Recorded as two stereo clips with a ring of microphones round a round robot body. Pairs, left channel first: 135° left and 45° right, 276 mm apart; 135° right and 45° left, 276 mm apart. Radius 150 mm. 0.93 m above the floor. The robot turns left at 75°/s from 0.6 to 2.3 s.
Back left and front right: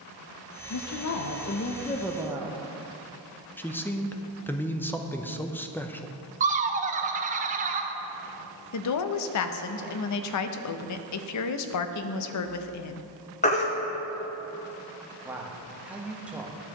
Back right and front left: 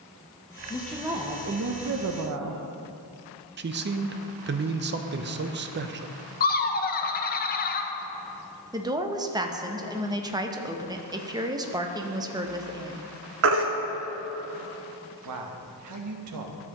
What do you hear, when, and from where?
0.7 s a woman speaking: 155° left, 0.6 m; by 2.6 s 35° left, 0.6 m
3.6 s a man speaking: 55° left, 0.6 m
6.4 s laughter: 95° right, 0.8 m
8.7 s a woman speaking: 120° left, 0.6 m
13.4 s a baby crying: 75° left, 0.7 m
15.2 s a man speaking: 40° left, 1.0 m